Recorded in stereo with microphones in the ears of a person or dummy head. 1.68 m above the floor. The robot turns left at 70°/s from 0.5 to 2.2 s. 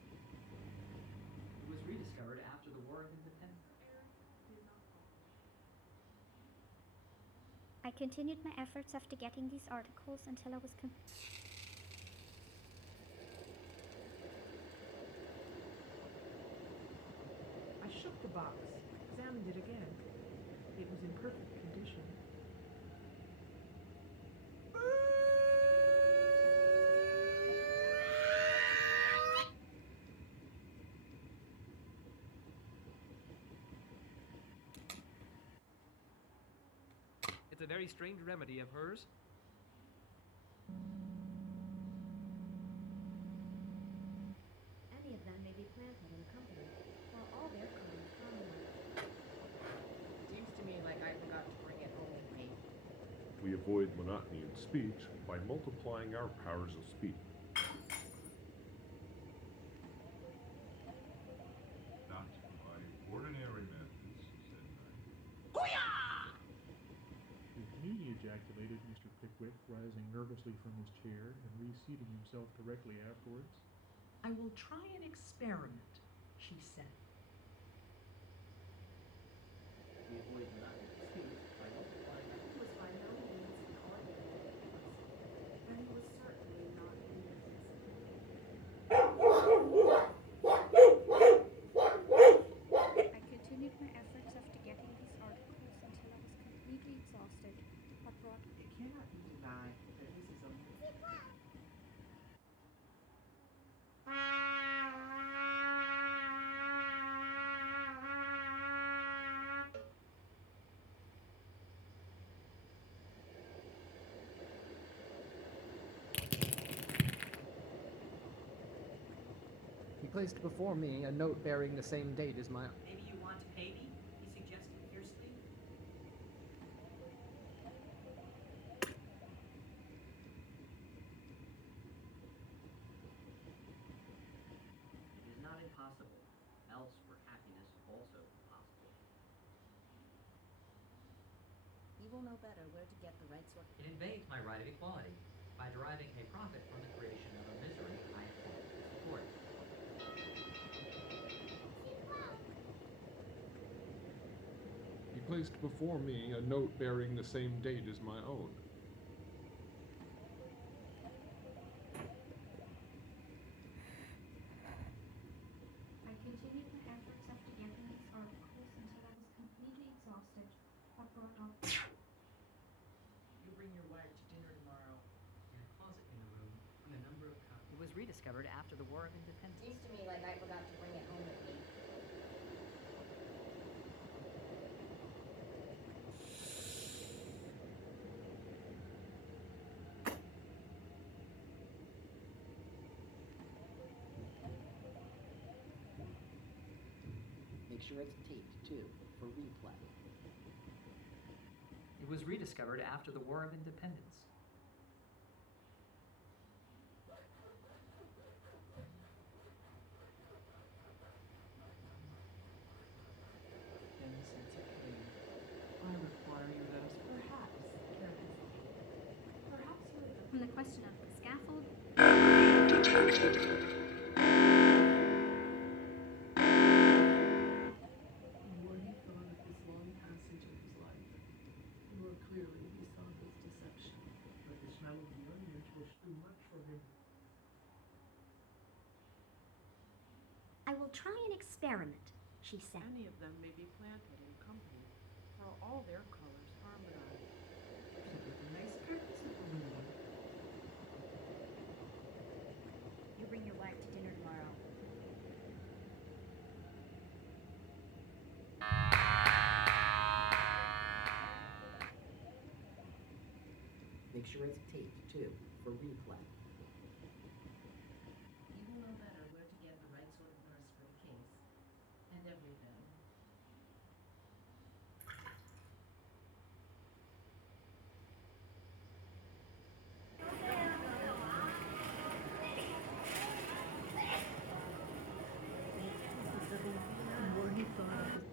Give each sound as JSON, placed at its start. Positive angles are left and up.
{"t": 1.6, "sound": "a man speaking", "azimuth_deg": -35, "distance_m": 6.5}
{"t": 3.6, "sound": "a woman speaking", "side_deg": -70, "distance_m": 7.0}
{"t": 7.8, "sound": "a woman speaking", "side_deg": -10, "distance_m": 0.6}
{"t": 11.1, "sound": "frying", "side_deg": -35, "distance_m": 1.3}
{"t": 17.8, "sound": "a woman speaking", "side_deg": -40, "distance_m": 1.2}
{"t": 24.7, "sound": "a scream", "side_deg": -65, "distance_m": 1.2}
{"t": 34.7, "sound": "tape being pulled", "side_deg": -35, "distance_m": 1.1}
{"t": 37.5, "sound": "a man speaking", "side_deg": 90, "distance_m": 0.6}
{"t": 40.7, "sound": "typing on a keyboard", "side_deg": -35, "distance_m": 0.6}
{"t": 44.9, "sound": "a woman speaking", "side_deg": -40, "distance_m": 1.3}
{"t": 49.0, "sound": "a clink", "side_deg": -70, "distance_m": 6.0}
{"t": 50.3, "sound": "a woman speaking", "side_deg": -50, "distance_m": 1.7}
{"t": 53.4, "sound": "a man speaking", "side_deg": 5, "distance_m": 0.7}
{"t": 57.5, "sound": "breaking glass", "side_deg": 60, "distance_m": 2.0}
{"t": 62.0, "sound": "a man speaking", "side_deg": -75, "distance_m": 9.5}
{"t": 65.5, "sound": "a shout", "side_deg": 0, "distance_m": 1.1}
{"t": 67.5, "sound": "a man speaking", "side_deg": -30, "distance_m": 0.7}
{"t": 74.2, "sound": "a woman speaking", "side_deg": 70, "distance_m": 1.5}
{"t": 80.1, "sound": "a man speaking", "side_deg": -80, "distance_m": 7.0}
{"t": 82.5, "sound": "a woman speaking", "side_deg": -80, "distance_m": 3.0}
{"t": 88.9, "sound": "a dog barking", "side_deg": -25, "distance_m": 2.0}
{"t": 93.1, "sound": "a woman speaking", "side_deg": 45, "distance_m": 0.8}
{"t": 98.6, "sound": "a woman speaking", "side_deg": -85, "distance_m": 7.5}
{"t": 100.8, "sound": "a child speaking", "side_deg": 30, "distance_m": 1.4}
{"t": 104.1, "sound": "a trumpet", "side_deg": -70, "distance_m": 3.0}
{"t": 109.7, "sound": "a cowbell", "side_deg": -80, "distance_m": 1.0}
{"t": 116.1, "sound": "crushing", "side_deg": 5, "distance_m": 0.5}
{"t": 120.0, "sound": "a man speaking", "side_deg": -15, "distance_m": 0.6}
{"t": 122.8, "sound": "a man speaking", "side_deg": -70, "distance_m": 5.5}
{"t": 128.8, "sound": "hammering", "side_deg": 0, "distance_m": 1.0}
{"t": 135.1, "sound": "a man speaking", "side_deg": -75, "distance_m": 8.5}
{"t": 142.0, "sound": "a woman speaking", "side_deg": -15, "distance_m": 1.0}
{"t": 143.8, "sound": "a man speaking", "side_deg": -75, "distance_m": 3.0}
{"t": 150.0, "sound": "a bell", "side_deg": -65, "distance_m": 7.0}
{"t": 151.8, "sound": "a child speaking", "side_deg": -75, "distance_m": 3.5}
{"t": 155.1, "sound": "a man speaking", "side_deg": 5, "distance_m": 0.8}
{"t": 161.9, "sound": "breathing", "side_deg": -35, "distance_m": 0.5}
{"t": 166.0, "sound": "a woman speaking", "side_deg": -80, "distance_m": 7.0}
{"t": 171.6, "sound": "a gunshot", "side_deg": -55, "distance_m": 3.5}
{"t": 173.4, "sound": "a woman speaking", "side_deg": -55, "distance_m": 7.0}
{"t": 175.5, "sound": "a man speaking", "side_deg": -85, "distance_m": 8.0}
{"t": 177.7, "sound": "a man speaking", "side_deg": 75, "distance_m": 0.7}
{"t": 179.6, "sound": "a woman speaking", "side_deg": -20, "distance_m": 4.5}
{"t": 186.1, "sound": "a hiss", "side_deg": -35, "distance_m": 1.6}
{"t": 190.1, "sound": "breaking glass", "side_deg": -85, "distance_m": 8.0}
{"t": 194.2, "sound": "tapping", "side_deg": -15, "distance_m": 0.7}
{"t": 197.7, "sound": "a man speaking", "side_deg": -20, "distance_m": 1.5}
{"t": 202.0, "sound": "a man speaking", "side_deg": 80, "distance_m": 1.7}
{"t": 207.1, "sound": "scissors", "side_deg": -35, "distance_m": 4.0}
{"t": 214.0, "sound": "a woman speaking", "side_deg": -65, "distance_m": 1.7}
{"t": 217.1, "sound": "a woman speaking", "side_deg": -65, "distance_m": 3.0}
{"t": 220.3, "sound": "a woman speaking", "side_deg": 80, "distance_m": 1.3}
{"t": 222.0, "sound": "an alarm", "side_deg": 50, "distance_m": 1.6}
{"t": 228.4, "sound": "a woman speaking", "side_deg": -80, "distance_m": 4.0}
{"t": 234.4, "sound": "a woman speaking", "side_deg": -85, "distance_m": 4.5}
{"t": 240.7, "sound": "a woman speaking", "side_deg": -70, "distance_m": 1.0}
{"t": 242.8, "sound": "a woman speaking", "side_deg": -85, "distance_m": 1.1}
{"t": 248.0, "sound": "a woman speaking", "side_deg": -50, "distance_m": 4.5}
{"t": 253.2, "sound": "a woman speaking", "side_deg": -60, "distance_m": 1.8}
{"t": 258.6, "sound": "a clap", "side_deg": -60, "distance_m": 0.6}
{"t": 264.1, "sound": "a man speaking", "side_deg": -55, "distance_m": 2.5}
{"t": 268.5, "sound": "a woman speaking", "side_deg": -75, "distance_m": 7.0}
{"t": 275.0, "sound": "a splash", "side_deg": -65, "distance_m": 3.5}
{"t": 280.2, "sound": "a sneeze", "side_deg": -45, "distance_m": 1.0}
{"t": 287.2, "sound": "a woman speaking", "side_deg": -75, "distance_m": 1.0}